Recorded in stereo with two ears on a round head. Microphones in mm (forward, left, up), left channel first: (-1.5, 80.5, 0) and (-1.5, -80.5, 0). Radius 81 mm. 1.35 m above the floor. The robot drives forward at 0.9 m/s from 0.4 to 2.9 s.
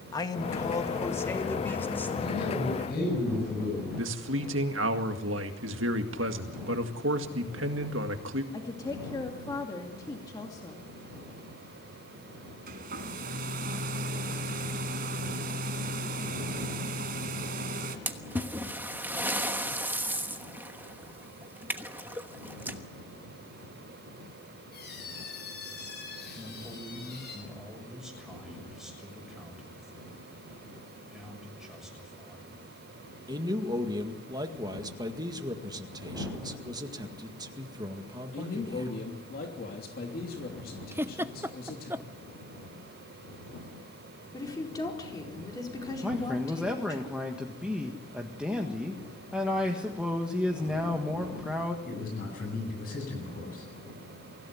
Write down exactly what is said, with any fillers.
I am called Jose the Beast Slayer. This fleeting hour of light is very pleasant, but of course dependent on a clear... I could take care of Father and teach also. A new odium, likewise, by these representations, was attempted to be thrown upon Buckingham. A new odium, likewise, by these representations, was attempted. But if you don't hate him, it is because you want to. My friend was ever inclined to be a dandy, and I suppose he is now more proud. It was not for me to assist him, of course.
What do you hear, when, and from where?
0.1 s a man speaking: 20° left (ahead or behind), 1.7 m; by 2.1 s 10° left (ahead or behind), 3 m
2.2 s a man speaking: 65° left (ahead or behind), 7.5 m; by 3.9 s 60° left (ahead or behind), 8 m
4.0 s a man speaking: 80° right, 2 m
8.5 s a woman speaking: 20° left (ahead or behind), 2 m
12.7 s a hair dryer: 55° right (ahead or behind), 2.0 m
18.1 s a splash: 10° right (ahead or behind), 1.2 m
24.7 s a squeak: 60° left (ahead or behind), 8.5 m
26.4 s a man speaking: 5° right (ahead or behind), 6.5 m
33.3 s a man speaking: 25° right (ahead or behind), 1.9 m
38.3 s a man speaking: 55° left (ahead or behind), 3 m
40.9 s a giggle: 10° right (ahead or behind), 0.6 m
44.3 s a woman speaking: 20° left (ahead or behind), 4.5 m
46.0 s a man speaking: 5° right (ahead or behind), 1.6 m
51.9 s a man speaking: 50° left (ahead or behind), 9 m